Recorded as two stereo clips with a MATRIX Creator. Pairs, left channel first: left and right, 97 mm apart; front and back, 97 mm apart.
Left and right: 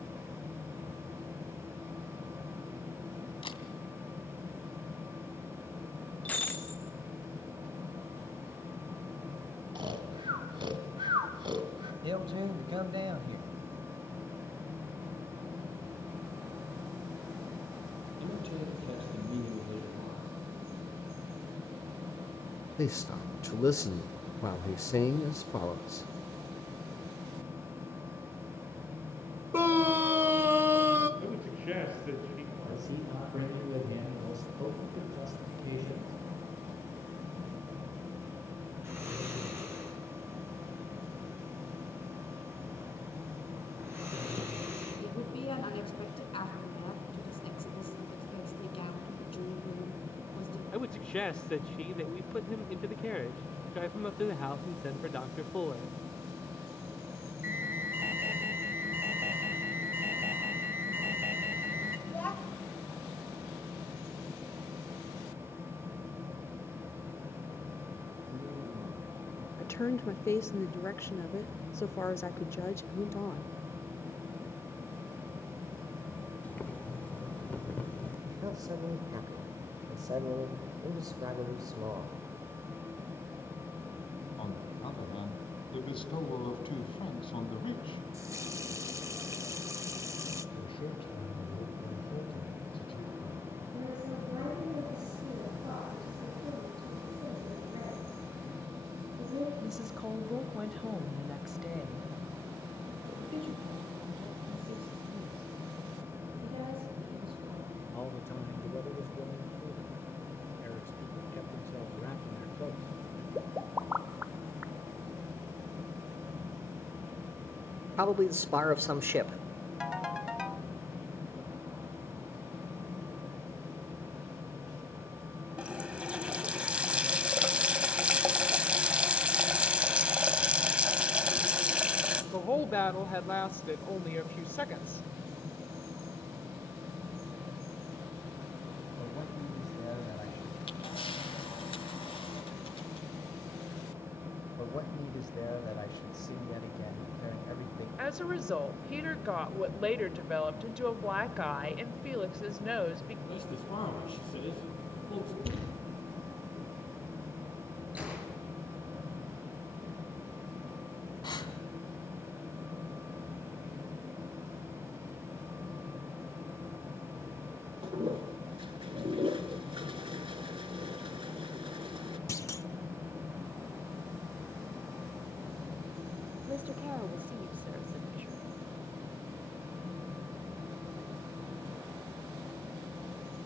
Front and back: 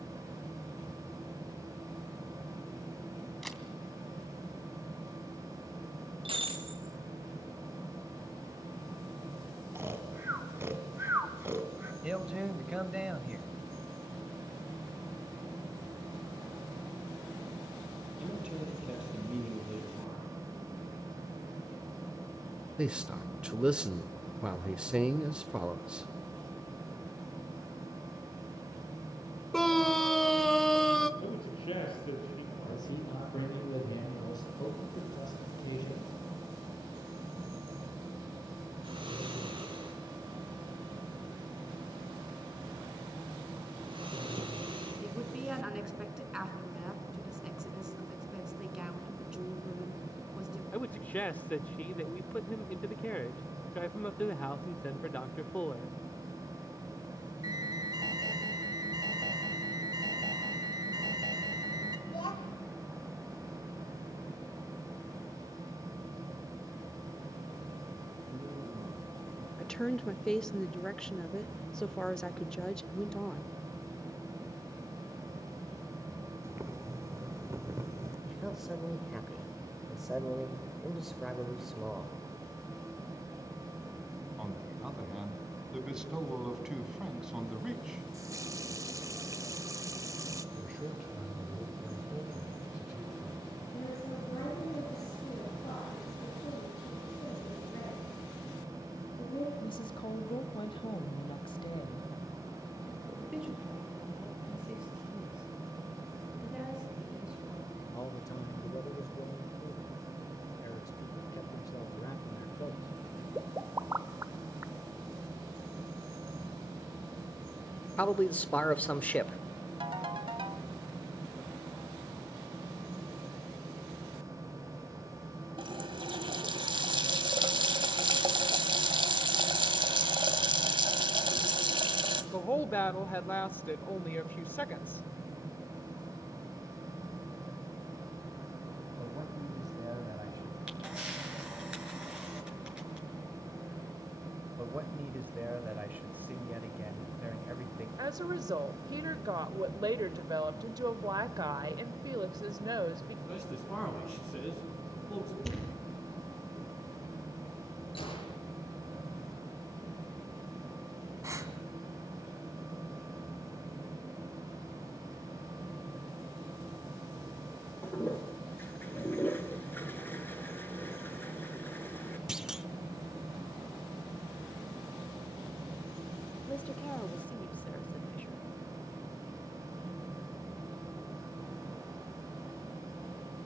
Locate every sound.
3.4 s a camera shutter: 90° left, 3 m
6.2 s breaking glass: 165° left, 3 m
9.8 s snoring: 120° right, 2 m
12.0 s a man speaking: 105° right, 1.6 m
18.2 s a man speaking: 100° right, 9 m
22.8 s a man speaking: 110° left, 0.9 m
29.5 s a scream: 85° right, 1.5 m
31.2 s a man speaking: 15° right, 8 m
32.5 s a man speaking: 40° right, 9 m
38.8 s snoring: 155° right, 6.5 m
45.0 s a woman speaking: 100° left, 5 m
50.7 s a man speaking: 30° left, 0.7 m
57.4 s an alarm: 150° right, 2.5 m
62.1 s a child speaking: 20° left, 1.9 m
68.3 s a man speaking: 135° right, 3 m
69.6 s a woman speaking: 80° left, 0.8 m
76.4 s boiling: 150° left, 1.5 m
78.2 s a man speaking: 95° right, 1.9 m
84.4 s a man speaking: 95° left, 4 m
88.1 s a running tap: 140° right, 1.2 m
90.5 s a man speaking: 95° left, 6.5 m
93.7 s a woman speaking: 50° right, 9 m
99.6 s a woman speaking: 5° right, 2.0 m
103.1 s a woman speaking: 100° right, 8.5 m
107.9 s a man speaking: 35° left, 1.1 m
113.3 s a pop: 150° right, 1.1 m
118.0 s a man speaking: 60° right, 0.8 m
119.8 s a ringtone: 170° right, 1.4 m
125.6 s a running tap: 165° right, 1.5 m
132.3 s a woman speaking: 45° left, 0.8 m
139.0 s a man speaking: 140° left, 2 m
140.7 s a camera shutter: 100° left, 7 m
144.6 s a man speaking: 115° left, 1.5 m
148.0 s a woman speaking: 165° right, 1.1 m
153.3 s a man speaking: 85° left, 5 m
155.4 s a thud: 85° right, 6 m
157.9 s a gunshot: 15° right, 7 m
161.2 s breathing: 125° left, 2 m
167.8 s a toilet flushing: 70° right, 2 m
172.3 s a clunk: 105° left, 0.7 m
176.5 s a woman speaking: 50° right, 0.8 m